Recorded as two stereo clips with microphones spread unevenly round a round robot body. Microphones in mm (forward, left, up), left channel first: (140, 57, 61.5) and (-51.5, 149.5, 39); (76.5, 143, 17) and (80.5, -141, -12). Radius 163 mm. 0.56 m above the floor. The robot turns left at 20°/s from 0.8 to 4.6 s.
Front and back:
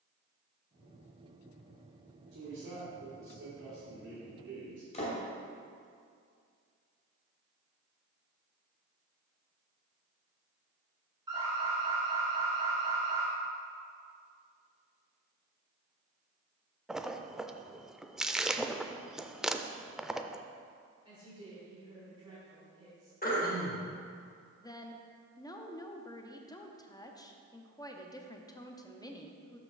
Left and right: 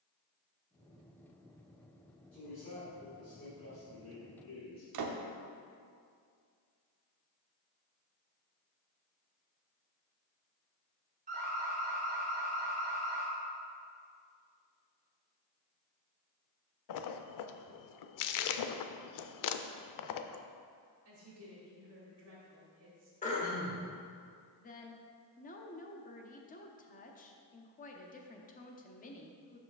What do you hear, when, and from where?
2.3 s a man speaking: 165° left, 2 m; by 4.8 s 120° left, 2 m
4.9 s a door slam: 95° right, 0.7 m
11.3 s an alarm: 145° right, 1.5 m
16.9 s a splash: 65° left, 0.5 m
21.1 s a woman speaking: 135° right, 1.8 m
23.2 s throat clearing: 25° left, 1.7 m
24.6 s a woman speaking: 45° left, 0.8 m